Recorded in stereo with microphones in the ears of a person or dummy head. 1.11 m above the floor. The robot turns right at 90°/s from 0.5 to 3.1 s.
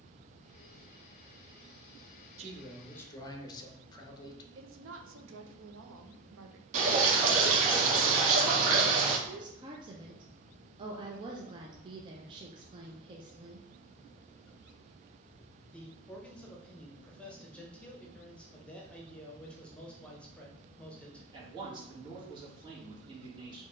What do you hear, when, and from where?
2.4 s a man speaking: 45° right, 1.0 m; by 4.5 s 20° left, 1.0 m
4.5 s a woman speaking: 65° right (ahead or behind), 0.7 m
6.7 s dripping: 45° right (ahead or behind), 1.4 m
9.3 s a woman speaking: 25° right (ahead or behind), 0.6 m
15.7 s a man speaking: 5° left (ahead or behind), 1.0 m
21.3 s a man speaking: 30° right (ahead or behind), 2 m